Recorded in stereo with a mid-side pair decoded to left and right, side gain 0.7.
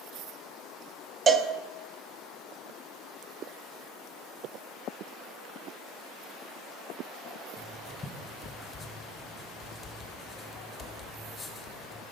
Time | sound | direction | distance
1.3 | a cowbell | 35° right | 0.6 m
7.6 | writing | 25° left | 1.2 m